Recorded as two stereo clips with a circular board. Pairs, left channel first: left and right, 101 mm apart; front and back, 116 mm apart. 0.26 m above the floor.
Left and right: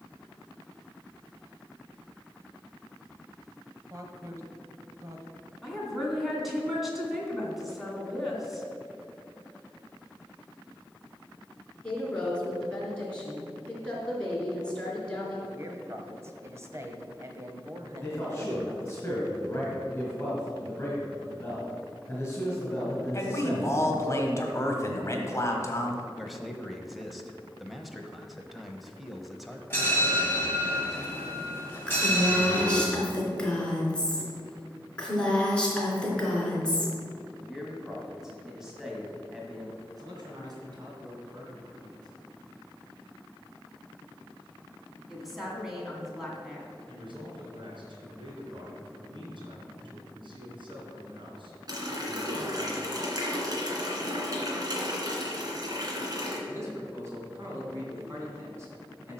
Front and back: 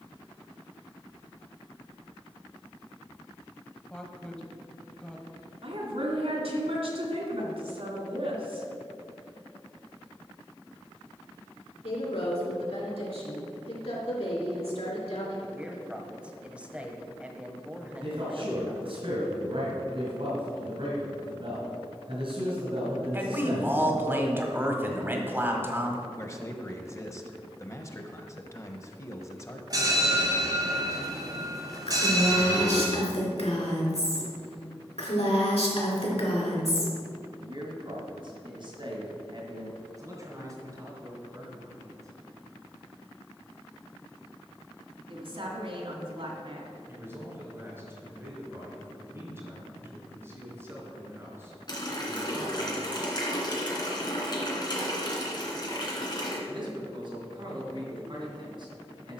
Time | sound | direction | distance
3.9 | a woman speaking | 75° right | 1.0 m
5.6 | a woman speaking | straight behind | 2.5 m
11.8 | a woman speaking | 10° left | 3 m
15.5 | a man speaking | 110° right | 1.1 m
18.0 | a man speaking | 165° left | 2.5 m
23.1 | a man speaking | 120° left | 1.3 m
26.2 | a man speaking | straight ahead | 1.0 m
29.7 | a bell | 145° left | 1.7 m
31.9 | a woman speaking | 10° left | 3 m
37.4 | a man speaking | 170° right | 1.7 m
39.9 | a man speaking | 125° right | 3 m
45.1 | a woman speaking | 175° right | 2 m
46.9 | a man speaking | 115° right | 3 m
51.7 | a running tap | 45° right | 1.9 m
56.5 | a man speaking | 145° right | 3 m